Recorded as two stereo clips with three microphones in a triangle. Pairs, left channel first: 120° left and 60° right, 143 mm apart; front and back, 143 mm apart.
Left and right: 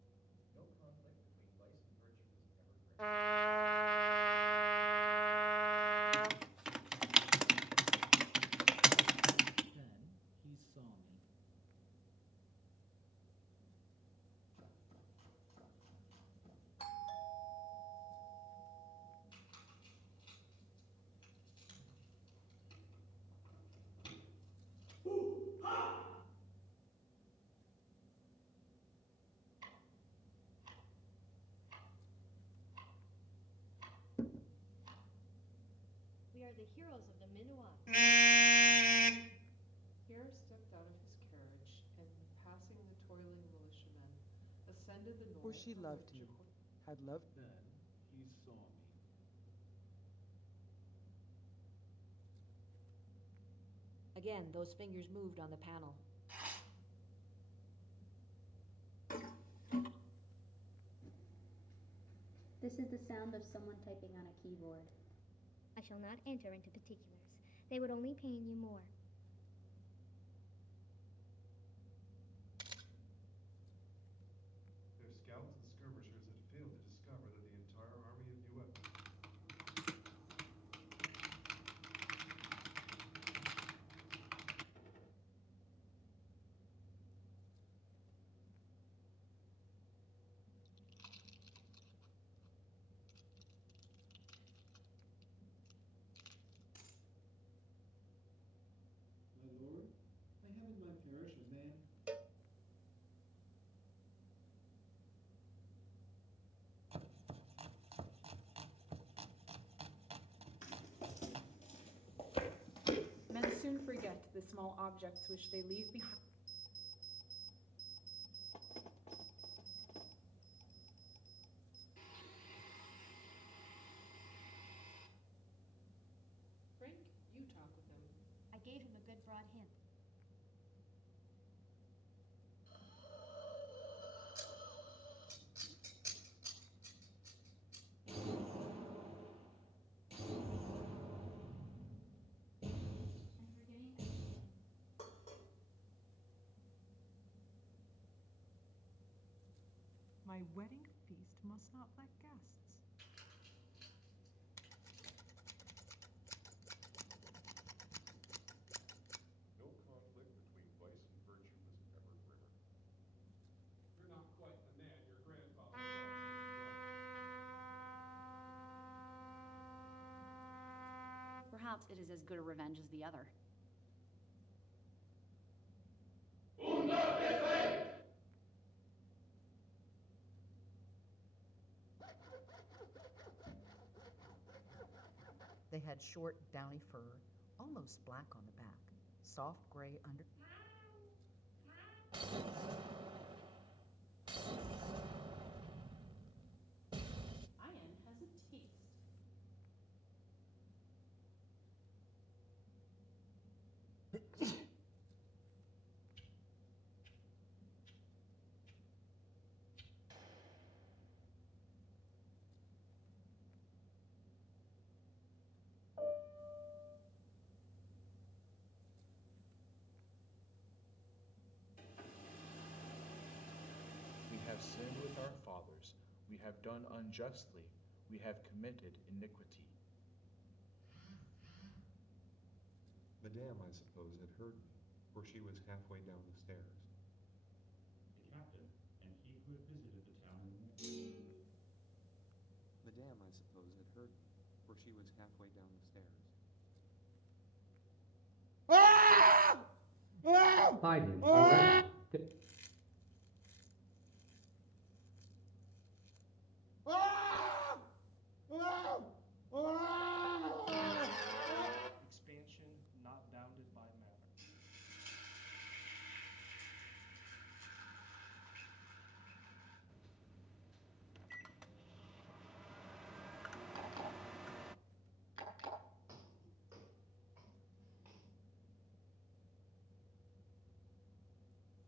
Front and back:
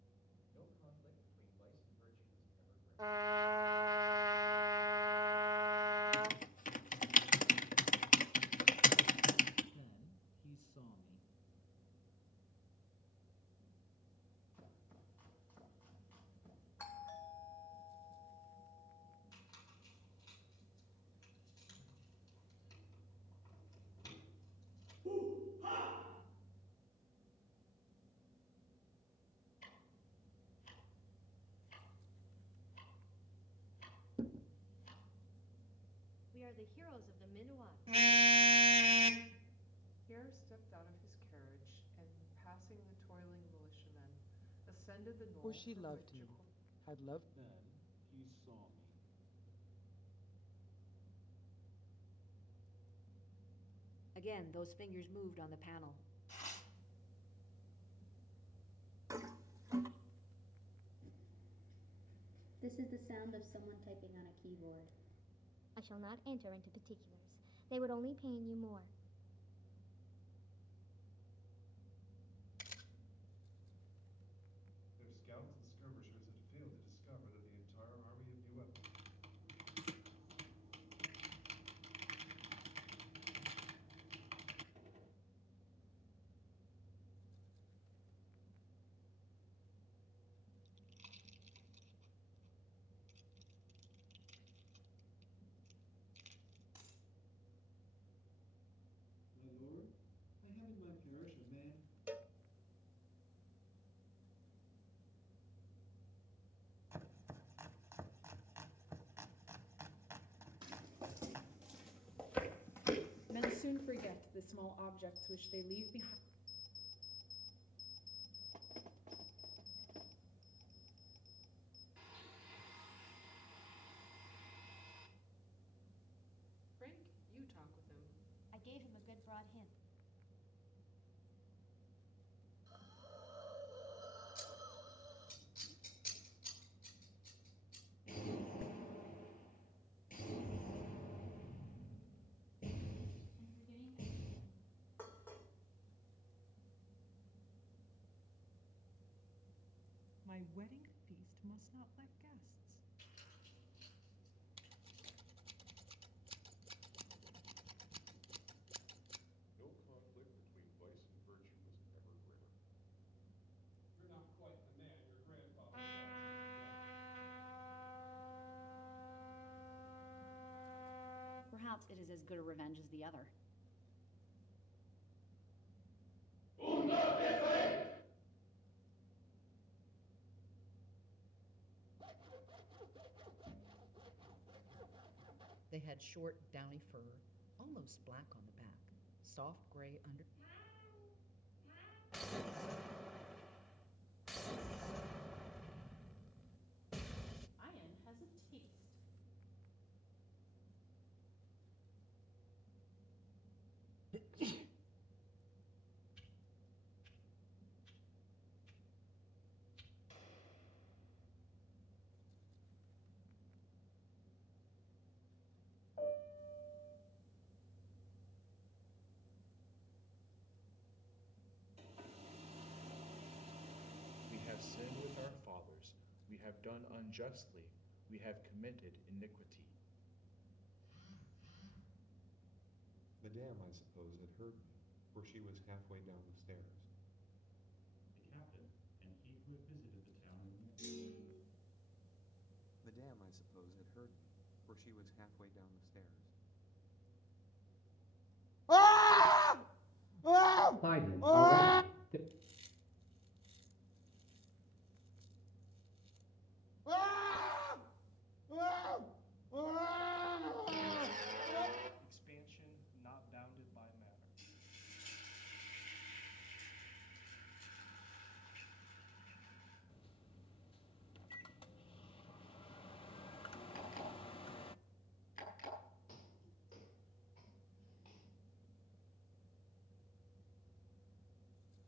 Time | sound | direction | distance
0.5 | a man speaking | 55° left | 5.5 m
3.0 | a trumpet | 160° right | 0.8 m
6.1 | writing | 25° left | 0.6 m
9.7 | a man speaking | 30° right | 1.5 m
14.5 | chopping | 75° left | 7 m
16.8 | a doorbell | 70° left | 4 m
19.3 | a squeak | 65° left | 7.5 m
25.1 | a shout | 145° left | 1.9 m
29.6 | ticking | straight ahead | 7 m
34.2 | a thud | straight behind | 0.9 m
36.3 | a woman speaking | 85° left | 2.5 m
37.9 | a car horn | 135° left | 2.5 m
40.1 | a woman speaking | 70° left | 3 m
45.4 | a woman speaking | 55° left | 0.6 m
47.4 | a man speaking | 135° left | 3 m
54.1 | a woman speaking | 15° right | 0.8 m
56.3 | tearing paper | 15° left | 2.5 m
59.1 | a toilet flushing | 110° left | 1.2 m
61.0 | typing on a keyboard | straight behind | 1.9 m
65.8 | a woman speaking | 125° left | 0.6 m
72.6 | a camera shutter | 5° right | 1.1 m
75.0 | a man speaking | 35° left | 6 m
78.8 | typing on a keyboard | 150° right | 0.8 m
84.8 | a gunshot | 145° left | 1.8 m
90.7 | a pop | 175° left | 2 m
96.8 | a dropped coin | 110° left | 5.5 m
99.3 | a man speaking | 15° right | 3.5 m
102.1 | a cowbell | 125° right | 0.6 m
106.9 | chopping | 110° right | 0.5 m
110.6 | footsteps | 125° left | 2.5 m
113.3 | a woman speaking | 20° left | 1.9 m
115.2 | an alarm clock | 155° left | 0.9 m
122.0 | a blender | 100° left | 4 m
126.8 | a woman speaking | 85° left | 4.5 m
128.5 | a woman speaking | 35° right | 1.1 m
132.7 | a hiss | 115° left | 1.2 m
134.3 | scissors | 10° left | 7 m
138.1 | an explosion | 15° right | 9 m
143.4 | a woman speaking | 50° left | 8 m
145.0 | dishes clattering | 75° left | 3.5 m
150.2 | a woman speaking | 165° right | 1.0 m
153.0 | a squeak | 25° left | 9.5 m
154.6 | scissors | straight behind | 0.7 m
159.6 | a man speaking | 5° left | 4 m
164.0 | a man speaking | 30° left | 7.5 m
165.7 | a trumpet | 35° left | 1.9 m
171.5 | a woman speaking | 20° left | 1.0 m
176.6 | a shout | 20° left | 2.5 m
182.0 | scissors | 160° left | 1.0 m
185.7 | a woman speaking | 170° right | 0.8 m
190.3 | a cat meowing | 5° left | 9.5 m
192.1 | an explosion | 90° right | 0.6 m
197.6 | a woman speaking | 60° left | 3 m
204.1 | a sneeze | 170° right | 0.6 m
206.2 | a whoosh | 95° left | 3.5 m
210.1 | a gunshot | 5° right | 1.9 m
216.0 | a piano | 5° right | 4.5 m
221.8 | a hair dryer | 135° left | 2.5 m
224.3 | a man speaking | 165° left | 1.3 m
230.7 | a phone buzzing | 35° left | 10 m
233.2 | a man speaking | 150° left | 2 m
238.2 | a man speaking | 10° right | 6.5 m
240.8 | a clunk | 15° right | 4.5 m
242.8 | a man speaking | 65° left | 0.9 m
248.7 | a scream | 60° right | 0.7 m
250.8 | a man speaking | 15° left | 1.8 m
252.3 | chewing | 175° right | 1.3 m
256.9 | a scream | 60° left | 1.8 m
260.7 | a zipper | 155° left | 1.9 m
262.0 | a man speaking | 20° right | 1.9 m
264.4 | frying | 15° left | 10 m
269.9 | a microwave | 25° left | 0.6 m
273.8 | an alarm clock | 5° right | 9.5 m
276.1 | footsteps | 10° left | 9.5 m